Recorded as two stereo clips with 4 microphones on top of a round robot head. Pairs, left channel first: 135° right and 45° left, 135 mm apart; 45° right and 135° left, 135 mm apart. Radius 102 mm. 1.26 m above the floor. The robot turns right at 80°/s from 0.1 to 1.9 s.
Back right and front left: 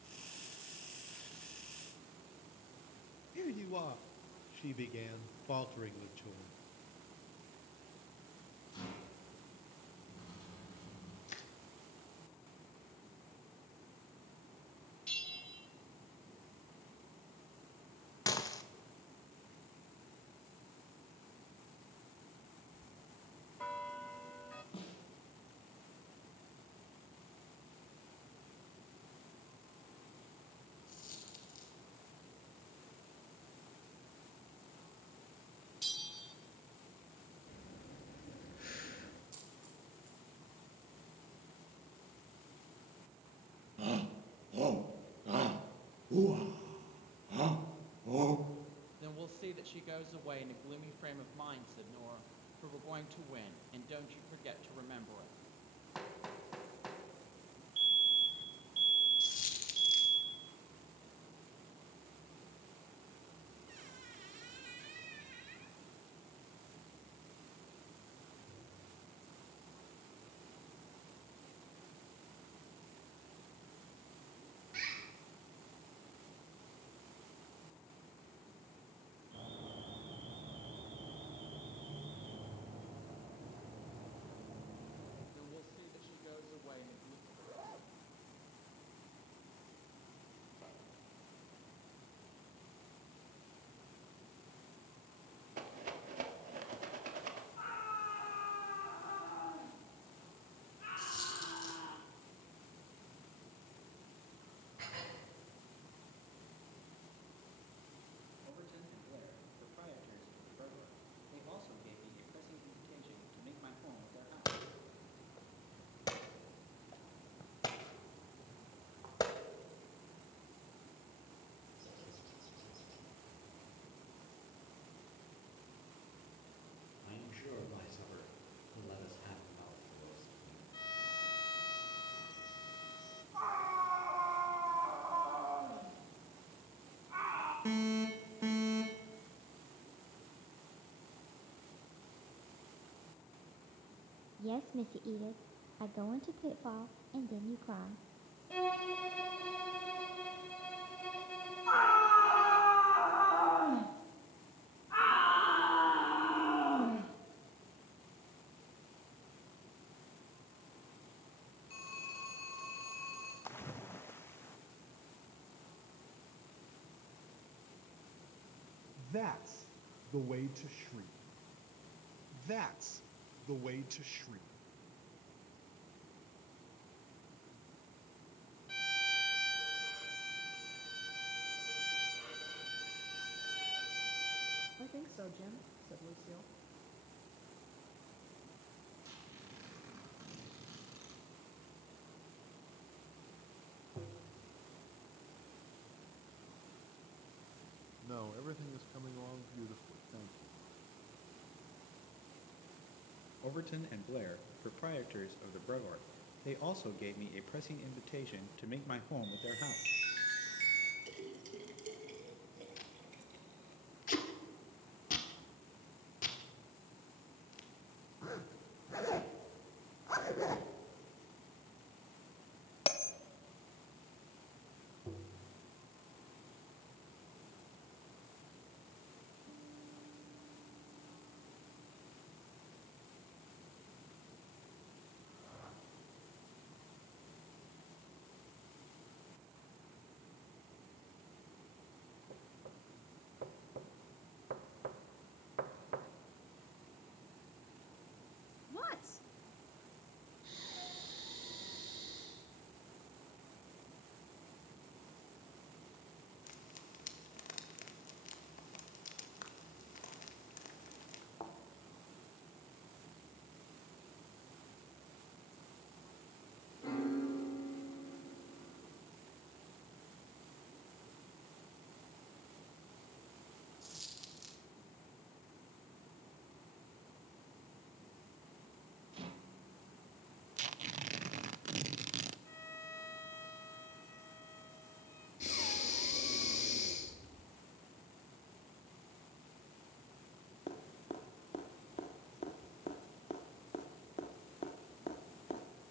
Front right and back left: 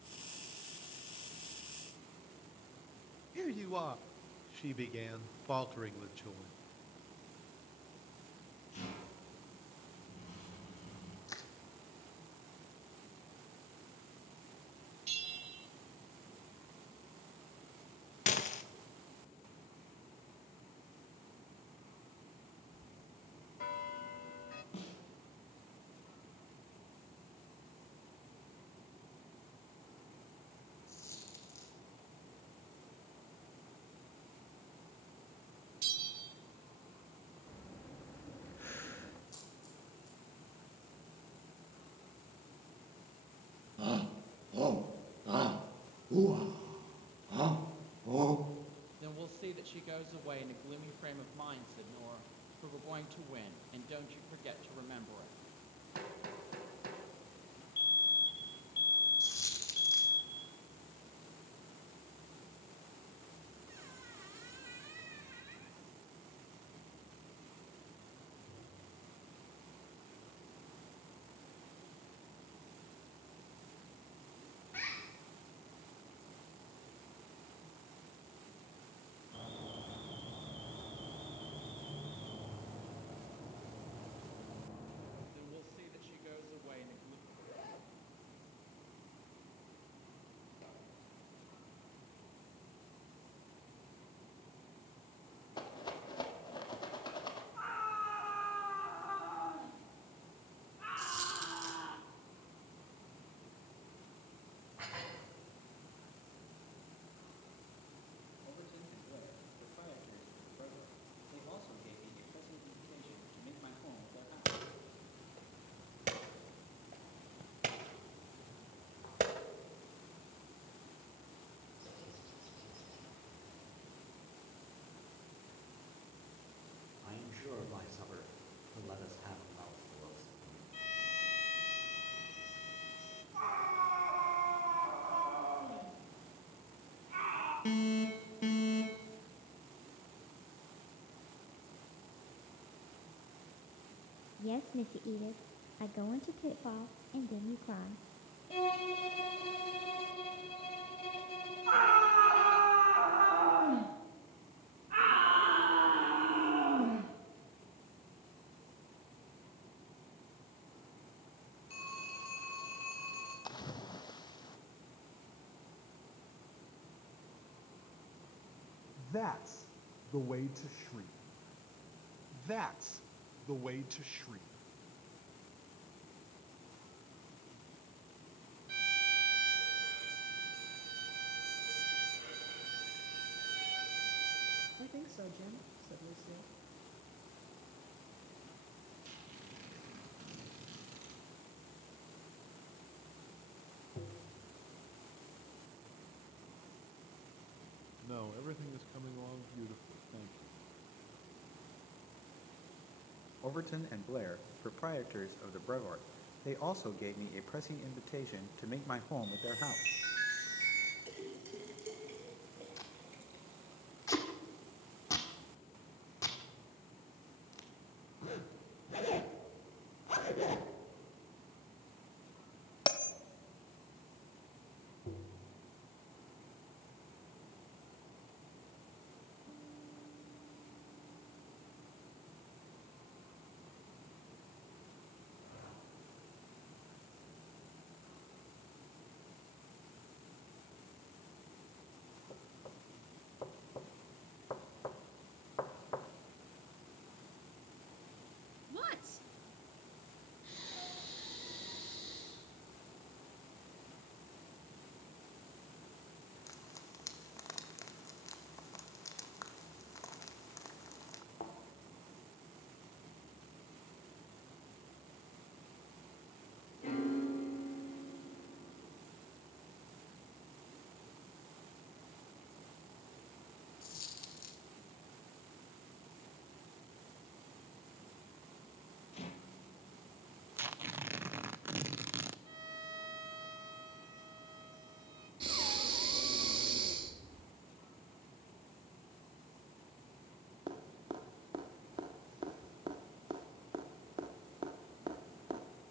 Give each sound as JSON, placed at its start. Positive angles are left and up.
{"t": 3.4, "sound": "a man speaking", "azimuth_deg": -130, "distance_m": 0.9}
{"t": 8.7, "sound": "a rattle", "azimuth_deg": -75, "distance_m": 6.0}
{"t": 11.3, "sound": "crushing", "azimuth_deg": -110, "distance_m": 1.4}
{"t": 15.1, "sound": "a bell", "azimuth_deg": 145, "distance_m": 0.8}
{"t": 18.3, "sound": "dishes clattering", "azimuth_deg": -70, "distance_m": 0.7}
{"t": 22.7, "sound": "a bell", "azimuth_deg": -55, "distance_m": 0.6}
{"t": 24.7, "sound": "a snare drum", "azimuth_deg": -85, "distance_m": 4.5}
{"t": 30.9, "sound": "a dropped coin", "azimuth_deg": -115, "distance_m": 2.5}
{"t": 35.8, "sound": "a bell", "azimuth_deg": 135, "distance_m": 0.9}
{"t": 37.5, "sound": "breathing", "azimuth_deg": -115, "distance_m": 0.9}
{"t": 39.3, "sound": "a dropped coin", "azimuth_deg": 20, "distance_m": 4.0}
{"t": 43.8, "sound": "a shout", "azimuth_deg": 80, "distance_m": 1.3}
{"t": 49.0, "sound": "a woman speaking", "azimuth_deg": 90, "distance_m": 1.2}
{"t": 56.0, "sound": "hammering", "azimuth_deg": 130, "distance_m": 3.0}
{"t": 57.8, "sound": "a fire alarm", "azimuth_deg": 15, "distance_m": 6.0}
{"t": 59.2, "sound": "a dropped coin", "azimuth_deg": -110, "distance_m": 1.4}
{"t": 63.7, "sound": "a squeak", "azimuth_deg": 70, "distance_m": 1.2}
{"t": 68.5, "sound": "tapping", "azimuth_deg": -5, "distance_m": 9.5}
{"t": 74.7, "sound": "a bird", "azimuth_deg": 30, "distance_m": 2.5}
{"t": 79.3, "sound": "an alarm", "azimuth_deg": 30, "distance_m": 9.0}
{"t": 85.3, "sound": "a woman speaking", "azimuth_deg": 165, "distance_m": 1.8}
{"t": 87.3, "sound": "a zipper", "azimuth_deg": -20, "distance_m": 0.9}
{"t": 90.6, "sound": "a pop", "azimuth_deg": -55, "distance_m": 6.5}
{"t": 95.6, "sound": "a rattle", "azimuth_deg": 15, "distance_m": 1.9}
{"t": 97.5, "sound": "a scream", "azimuth_deg": -125, "distance_m": 5.0}
{"t": 101.0, "sound": "a dropped coin", "azimuth_deg": 165, "distance_m": 4.0}
{"t": 104.8, "sound": "dishes clattering", "azimuth_deg": 60, "distance_m": 8.5}
{"t": 108.5, "sound": "a man speaking", "azimuth_deg": 0, "distance_m": 2.5}
{"t": 114.5, "sound": "hammering", "azimuth_deg": 165, "distance_m": 1.6}
{"t": 119.0, "sound": "a thud", "azimuth_deg": -10, "distance_m": 2.5}
{"t": 121.8, "sound": "a bird", "azimuth_deg": 60, "distance_m": 9.5}
{"t": 127.0, "sound": "a man speaking", "azimuth_deg": -155, "distance_m": 3.0}
{"t": 130.7, "sound": "a violin", "azimuth_deg": -75, "distance_m": 0.8}
{"t": 133.3, "sound": "a scream", "azimuth_deg": 110, "distance_m": 4.5}
{"t": 137.7, "sound": "an alarm", "azimuth_deg": -25, "distance_m": 3.5}
{"t": 144.4, "sound": "a woman speaking", "azimuth_deg": -15, "distance_m": 0.5}
{"t": 148.5, "sound": "a violin", "azimuth_deg": -60, "distance_m": 1.1}
{"t": 151.7, "sound": "a scream", "azimuth_deg": 155, "distance_m": 2.0}
{"t": 161.7, "sound": "a phone ringing", "azimuth_deg": -90, "distance_m": 8.0}
{"t": 163.4, "sound": "a splash", "azimuth_deg": -75, "distance_m": 0.5}
{"t": 169.0, "sound": "a man speaking", "azimuth_deg": 25, "distance_m": 0.7}
{"t": 172.3, "sound": "a man speaking", "azimuth_deg": 55, "distance_m": 0.6}
{"t": 178.7, "sound": "a violin", "azimuth_deg": 135, "distance_m": 1.5}
{"t": 184.8, "sound": "a woman speaking", "azimuth_deg": 120, "distance_m": 0.9}
{"t": 189.0, "sound": "tearing paper", "azimuth_deg": 110, "distance_m": 5.0}
{"t": 194.0, "sound": "tapping", "azimuth_deg": -20, "distance_m": 1.0}
{"t": 198.0, "sound": "a man speaking", "azimuth_deg": 100, "distance_m": 0.6}
{"t": 203.4, "sound": "a man speaking", "azimuth_deg": -115, "distance_m": 0.9}
{"t": 209.2, "sound": "a chime", "azimuth_deg": 75, "distance_m": 7.0}
{"t": 211.0, "sound": "a splash", "azimuth_deg": 65, "distance_m": 2.5}
{"t": 212.8, "sound": "tape being pulled", "azimuth_deg": -110, "distance_m": 1.8}
{"t": 218.2, "sound": "a zipper", "azimuth_deg": -70, "distance_m": 1.5}
{"t": 222.9, "sound": "a bell", "azimuth_deg": -95, "distance_m": 1.0}
{"t": 225.1, "sound": "tapping", "azimuth_deg": -30, "distance_m": 1.1}
{"t": 229.5, "sound": "a guitar", "azimuth_deg": 60, "distance_m": 5.5}
{"t": 235.4, "sound": "a whoosh", "azimuth_deg": -40, "distance_m": 3.0}
{"t": 242.3, "sound": "knocking", "azimuth_deg": 20, "distance_m": 0.6}
{"t": 248.7, "sound": "a woman speaking", "azimuth_deg": 150, "distance_m": 0.5}
{"t": 250.4, "sound": "breathing", "azimuth_deg": 35, "distance_m": 10.0}
{"t": 256.5, "sound": "frying", "azimuth_deg": -110, "distance_m": 1.3}
{"t": 261.4, "sound": "a thud", "azimuth_deg": -80, "distance_m": 1.5}
{"t": 266.8, "sound": "a piano", "azimuth_deg": -75, "distance_m": 3.0}
{"t": 273.8, "sound": "a dropped coin", "azimuth_deg": -45, "distance_m": 1.7}
{"t": 279.1, "sound": "a rattle", "azimuth_deg": -5, "distance_m": 0.5}
{"t": 280.6, "sound": "tearing paper", "azimuth_deg": 65, "distance_m": 0.7}
{"t": 282.4, "sound": "a violin", "azimuth_deg": 165, "distance_m": 0.8}
{"t": 285.4, "sound": "breathing", "azimuth_deg": -170, "distance_m": 1.3}
{"t": 290.7, "sound": "dripping", "azimuth_deg": -175, "distance_m": 1.0}